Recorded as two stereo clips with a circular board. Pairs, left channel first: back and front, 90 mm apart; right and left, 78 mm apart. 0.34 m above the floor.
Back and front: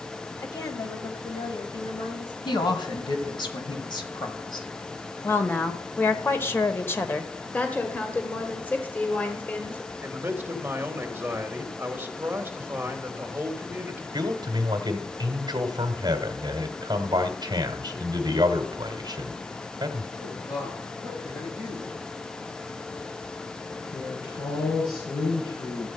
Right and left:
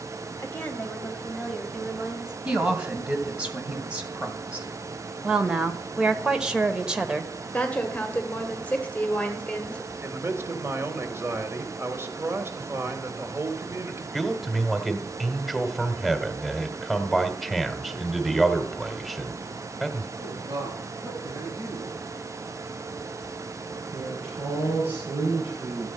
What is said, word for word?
Again, they would look familiar from among his He often did this when he was surprised. Well now, we are quite sure of each other. Sancho counted more than sixty wineskins. In the midst of my own anxiety, I was surprised to find that the whole community... He looked to me like an angel from heaven that had come by chance into the other place and hadn't... Oh, what did you do? They're all sleepy.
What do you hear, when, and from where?
0.4 s a woman speaking: 145° right, 1.8 m; by 2.4 s 170° left, 2 m
2.5 s a woman speaking: 160° left, 2 m
5.2 s a woman speaking: 155° left, 1.1 m
7.5 s a woman speaking: 135° right, 1.6 m
10.0 s a man speaking: 55° left, 1.4 m
14.1 s a man speaking: straight ahead, 1.3 m
20.2 s a man speaking: 135° left, 6 m
23.9 s a woman speaking: 155° left, 7 m